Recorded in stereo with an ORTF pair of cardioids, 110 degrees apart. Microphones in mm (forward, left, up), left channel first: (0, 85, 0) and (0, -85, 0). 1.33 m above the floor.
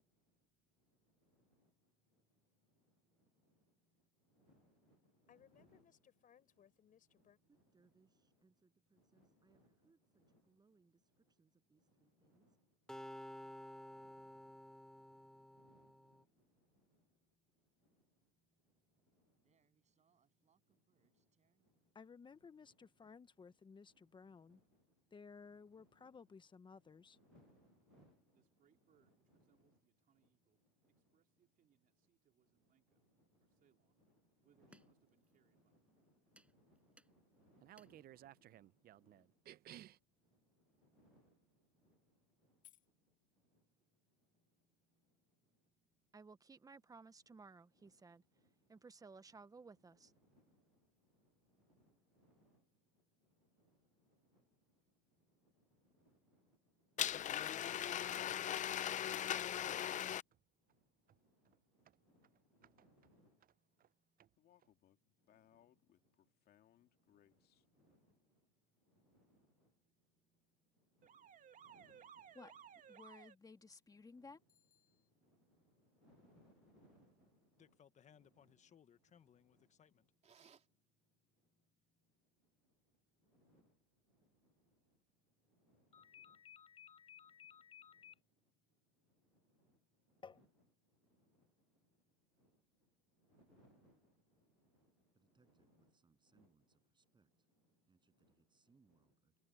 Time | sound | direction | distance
5.3 | a woman speaking | 50° left | ?
7.5 | a woman speaking | 25° right | ?
12.9 | a guitar | 5° left | ?
19.4 | a man speaking | 40° right | ?
21.9 | a woman speaking | 30° left | ?
28.3 | a man speaking | 55° right | ?
34.7 | chopping | 5° right | ?
37.6 | a man speaking | 60° right | ?
39.5 | a cough | 65° right | ?
42.6 | keys jangling | 55° left | ?
46.1 | a woman speaking | 20° right | ?
57.0 | a blender | 45° left | ?
60.3 | running footsteps | 60° right | ?
64.4 | a man speaking | 65° left | ?
71.0 | an alarm | 50° right | ?
72.3 | a woman speaking | 20° left | ?
74.5 | a bicycle bell | 55° left | ?
77.6 | a man speaking | 45° left | ?
80.2 | a zipper | 40° right | ?
85.9 | a ringtone | 35° left | ?
90.2 | tapping | 30° left | ?
95.2 | a man speaking | 25° right | ?